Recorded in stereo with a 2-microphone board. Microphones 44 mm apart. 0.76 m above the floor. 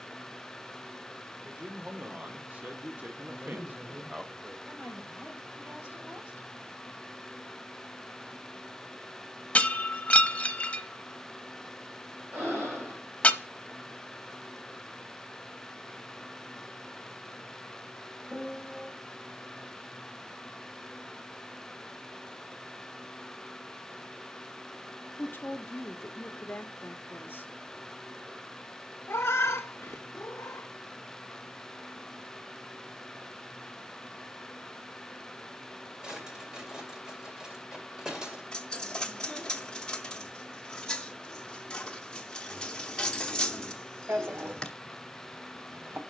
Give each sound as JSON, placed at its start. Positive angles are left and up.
{"t": 1.4, "sound": "a man speaking", "side_deg": -35, "distance_m": 2.0}
{"t": 3.2, "sound": "a man speaking", "side_deg": -40, "distance_m": 2.5}
{"t": 4.7, "sound": "a woman speaking", "side_deg": -55, "distance_m": 3.0}
{"t": 9.6, "sound": "breaking glass", "side_deg": 30, "distance_m": 0.6}
{"t": 12.3, "sound": "breathing", "side_deg": -40, "distance_m": 5.0}
{"t": 18.3, "sound": "a piano", "side_deg": 5, "distance_m": 1.8}
{"t": 25.2, "sound": "a woman speaking", "side_deg": 45, "distance_m": 1.0}
{"t": 29.1, "sound": "a cat meowing", "side_deg": 70, "distance_m": 0.6}
{"t": 36.0, "sound": "a drawer", "side_deg": -20, "distance_m": 2.0}
{"t": 38.5, "sound": "a dropped coin", "side_deg": 20, "distance_m": 0.9}
{"t": 44.1, "sound": "a drawer", "side_deg": -55, "distance_m": 0.8}